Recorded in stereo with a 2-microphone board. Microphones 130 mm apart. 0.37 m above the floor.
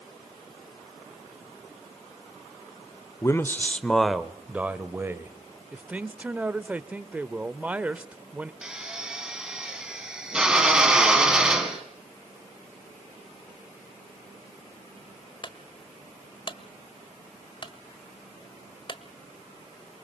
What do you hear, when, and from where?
3.2 s a man speaking: 25° left (ahead or behind), 1.0 m; by 5.3 s 20° right (ahead or behind), 1.5 m
5.7 s a man speaking: 10° right (ahead or behind), 0.8 m
8.6 s a drill: 5° right (ahead or behind), 3 m
15.4 s a clunk: 40° left (ahead or behind), 1.3 m